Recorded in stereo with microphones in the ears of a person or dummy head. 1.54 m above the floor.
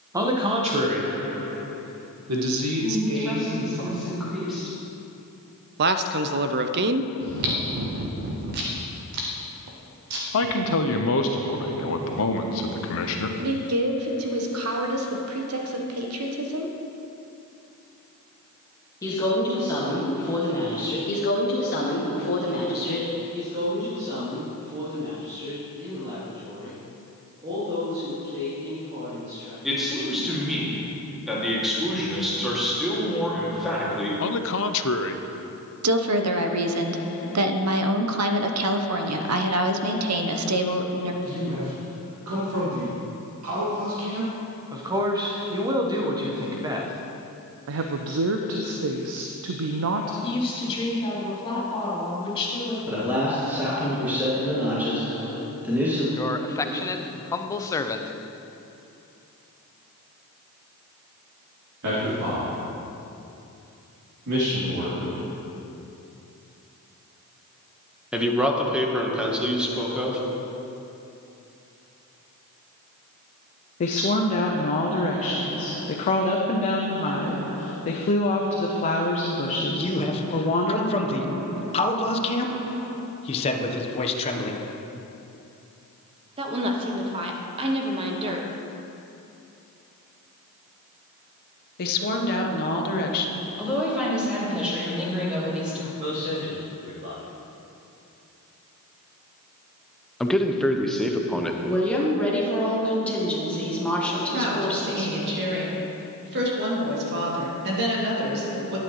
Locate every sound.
0.1 s a man speaking: 20° right (ahead or behind), 1.3 m; by 3.8 s 70° right (ahead or behind), 2 m
2.8 s a woman speaking: 5° right (ahead or behind), 3 m
5.8 s a man speaking: 55° right (ahead or behind), 0.5 m
7.2 s chewing: 55° right (ahead or behind), 0.8 m
10.3 s a man speaking: 65° left (ahead or behind), 0.8 m
13.4 s a woman speaking: 80° right, 1.0 m
19.0 s a woman speaking: 15° left (ahead or behind), 1.8 m
21.1 s a woman speaking: 50° left (ahead or behind), 1.2 m
23.3 s a woman speaking: 35° right (ahead or behind), 3 m
29.6 s a man speaking: centre (ahead or behind), 2 m
34.2 s a man speaking: 75° left (ahead or behind), 0.5 m
35.8 s a woman speaking: 80° right, 0.9 m
41.2 s a man speaking: 75° right (ahead or behind), 2 m
44.7 s a man speaking: 25° right (ahead or behind), 1.1 m
47.7 s a woman speaking: 70° right (ahead or behind), 0.5 m
50.2 s a woman speaking: 30° left (ahead or behind), 3.5 m
52.9 s a man speaking: 10° right (ahead or behind), 2.0 m
56.1 s a man speaking: 15° left (ahead or behind), 0.5 m
61.8 s a man speaking: 70° right (ahead or behind), 2.5 m
68.1 s a man speaking: 5° right (ahead or behind), 1.1 m
73.8 s a woman speaking: 30° left (ahead or behind), 0.7 m
79.8 s a man speaking: 35° left (ahead or behind), 0.9 m
86.4 s a woman speaking: 25° right (ahead or behind), 1.2 m
91.8 s a woman speaking: 55° left (ahead or behind), 1.0 m
93.6 s a woman speaking: 5° right (ahead or behind), 3 m
96.0 s a man speaking: 45° right (ahead or behind), 3 m
100.2 s a man speaking: centre (ahead or behind), 0.6 m
101.7 s a woman speaking: 10° left (ahead or behind), 1.8 m
104.3 s a woman speaking: 55° right (ahead or behind), 2.5 m